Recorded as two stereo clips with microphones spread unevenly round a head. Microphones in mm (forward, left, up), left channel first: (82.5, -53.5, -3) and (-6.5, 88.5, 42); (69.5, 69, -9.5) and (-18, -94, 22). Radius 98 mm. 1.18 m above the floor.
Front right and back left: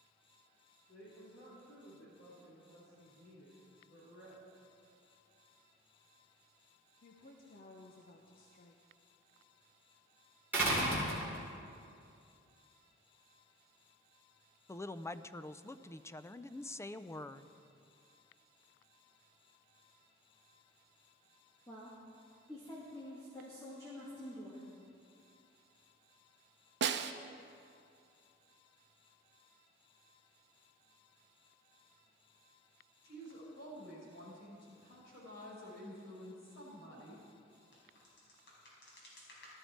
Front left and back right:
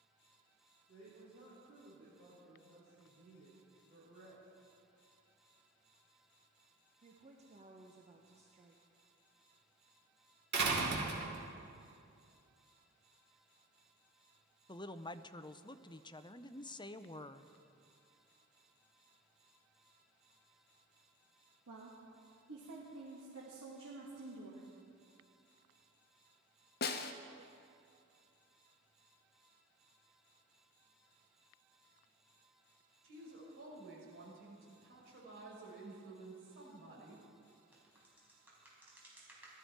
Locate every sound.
0.9 s a woman speaking: 75° right, 4 m
7.0 s a woman speaking: 60° right, 1.1 m
10.5 s a door slam: 160° right, 2.5 m
14.7 s a woman speaking: 5° left, 0.5 m
21.7 s a woman speaking: 130° right, 2 m
26.8 s a snare drum: 100° left, 0.7 m
33.0 s a woman speaking: 95° right, 5.5 m
37.7 s a crack: 40° right, 4.5 m